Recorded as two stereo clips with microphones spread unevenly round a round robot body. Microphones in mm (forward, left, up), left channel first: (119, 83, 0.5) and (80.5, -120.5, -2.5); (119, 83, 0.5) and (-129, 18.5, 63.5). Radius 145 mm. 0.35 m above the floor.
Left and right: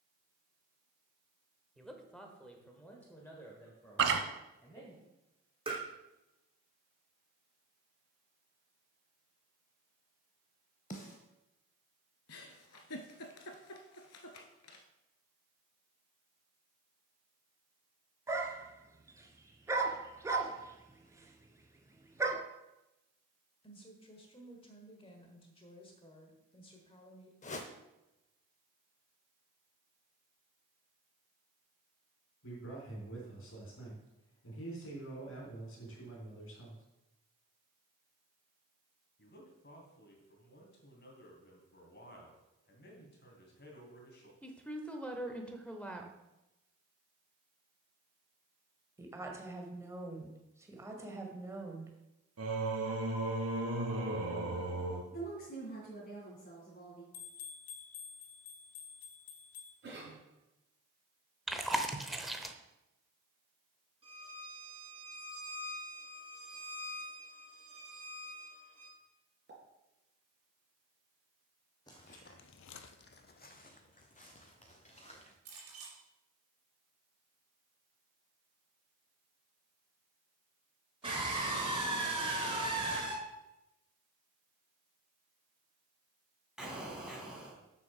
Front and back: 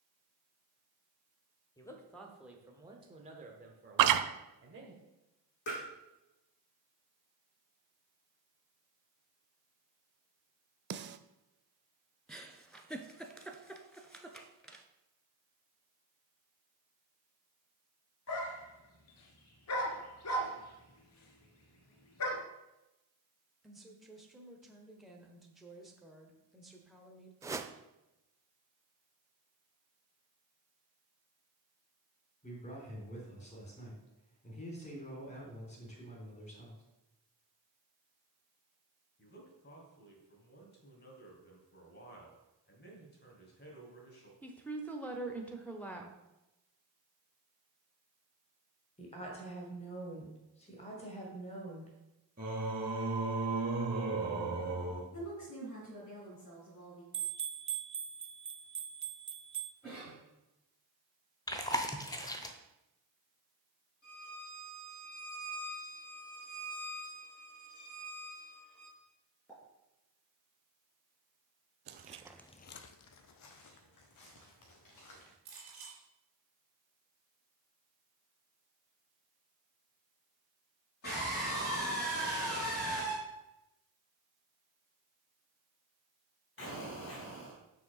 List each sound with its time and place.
1.8 s a man speaking: 10° right, 1.4 m; by 5.0 s 155° left, 1.9 m
4.0 s chewing: 140° right, 0.5 m
5.7 s tapping: 35° right, 4.5 m
10.9 s a snare drum: 140° left, 0.6 m
12.3 s a giggle: 105° left, 1.0 m
18.3 s a dog barking: 25° right, 1.4 m
23.6 s a woman speaking: 70° left, 1.4 m
27.4 s a whoosh: 100° left, 0.6 m
32.4 s a man speaking: 70° left, 3 m
39.2 s a man speaking: 50° left, 3 m
44.4 s a woman speaking: 5° left, 1.0 m
49.0 s a woman speaking: 30° right, 1.8 m
52.4 s singing: 105° right, 1.7 m
55.1 s a woman speaking: 40° left, 3 m
57.1 s a bell: 125° left, 0.6 m
59.8 s a cough: 70° right, 4 m
61.5 s chewing: 10° right, 0.8 m
64.0 s a violin: 40° right, 4.5 m
69.5 s a pop: 70° right, 3.5 m
71.9 s footsteps: 155° left, 0.8 m; by 75.3 s 20° left, 3 m
75.5 s a clink: 115° right, 4 m
81.0 s a scream: 35° right, 5 m
86.6 s an explosion: 15° right, 3 m